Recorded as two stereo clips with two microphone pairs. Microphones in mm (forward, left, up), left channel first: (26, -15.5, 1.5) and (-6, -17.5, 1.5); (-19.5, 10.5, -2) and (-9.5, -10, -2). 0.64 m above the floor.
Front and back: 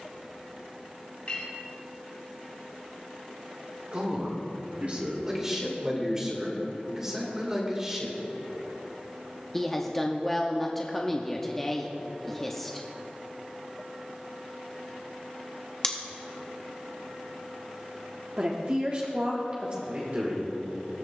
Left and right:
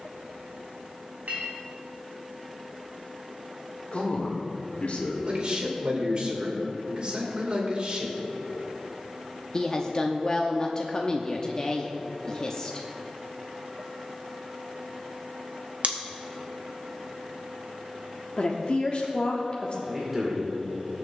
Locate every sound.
1.3 s a clink: 50° right, 4 m
3.9 s a man speaking: 140° left, 1.7 m
5.2 s a man speaking: 105° right, 2.5 m
9.5 s a woman speaking: 75° left, 0.6 m
15.8 s scissors: 55° right, 1.3 m
18.4 s a woman speaking: 145° left, 1.0 m
19.9 s a man speaking: 145° right, 2 m